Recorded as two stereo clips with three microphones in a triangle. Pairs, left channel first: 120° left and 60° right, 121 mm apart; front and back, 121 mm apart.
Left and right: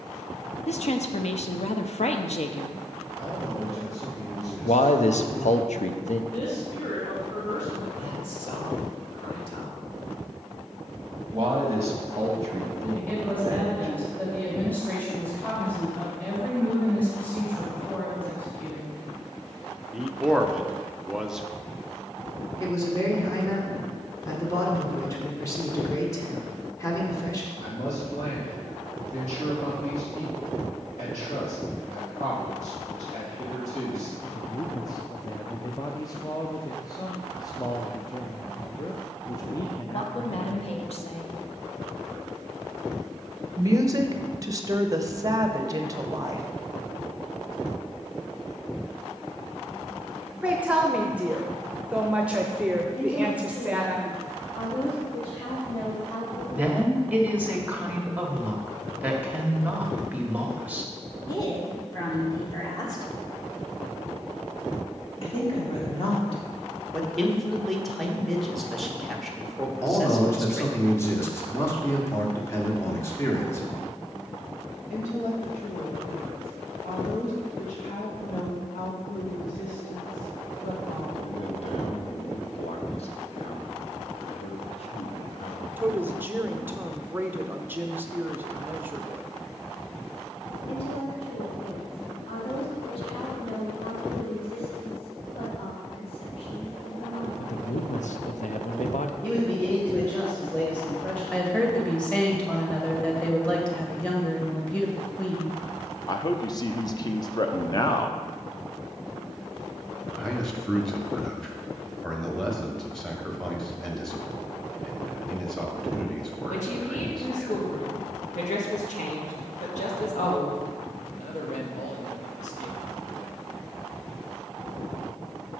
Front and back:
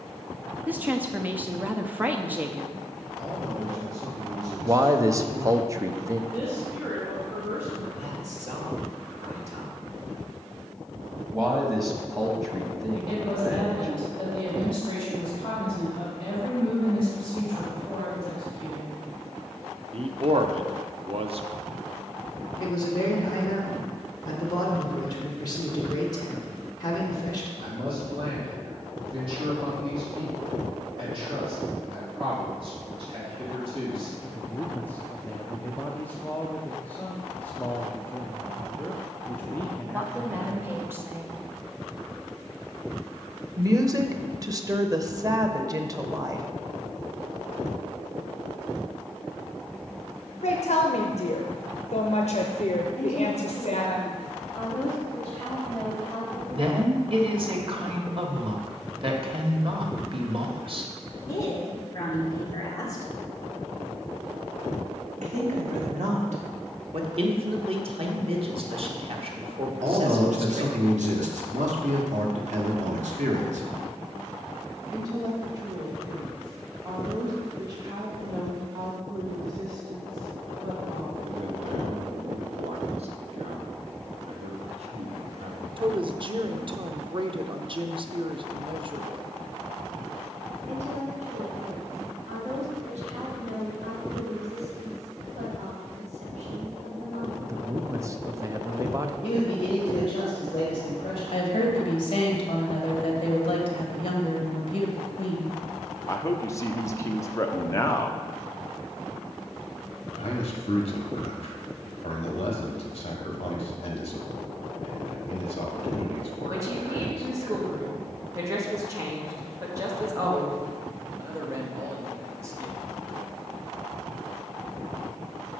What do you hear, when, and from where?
0.7 s a woman speaking: 105° left, 0.7 m
3.2 s a man speaking: 135° left, 2.5 m
4.6 s a man speaking: 120° left, 0.6 m
6.3 s a woman speaking: 110° left, 3 m
7.9 s a man speaking: 165° left, 1.9 m
11.3 s a man speaking: 120° right, 1.1 m
13.1 s a woman speaking: 45° left, 3 m
19.9 s a man speaking: 145° right, 0.7 m
22.6 s a man speaking: 55° left, 1.7 m
27.6 s a man speaking: 140° left, 3 m
34.2 s a man speaking: 70° left, 0.6 m
39.9 s a woman speaking: 110° left, 0.9 m
43.6 s a woman speaking: 120° right, 0.8 m
50.4 s a woman speaking: 20° left, 0.7 m
53.0 s a woman speaking: 75° left, 1.4 m
56.5 s a woman speaking: 135° right, 1.2 m
61.3 s a woman speaking: 60° left, 1.9 m
65.2 s a woman speaking: 160° left, 2.0 m
66.9 s a man speaking: 150° right, 1.2 m
69.8 s a man speaking: 170° right, 1.4 m
74.9 s a woman speaking: 125° left, 2.5 m
81.2 s a man speaking: 150° left, 1.1 m
85.8 s a woman speaking: 135° right, 0.6 m
90.7 s a woman speaking: 160° left, 2 m
97.4 s a man speaking: 115° left, 0.6 m
99.2 s a man speaking: 45° left, 1.7 m
101.3 s a woman speaking: 40° left, 1.6 m
106.1 s a man speaking: 65° left, 0.7 m
110.1 s a man speaking: 35° left, 1.4 m
116.5 s a woman speaking: 115° left, 1.7 m
121.2 s a man speaking: 115° left, 1.4 m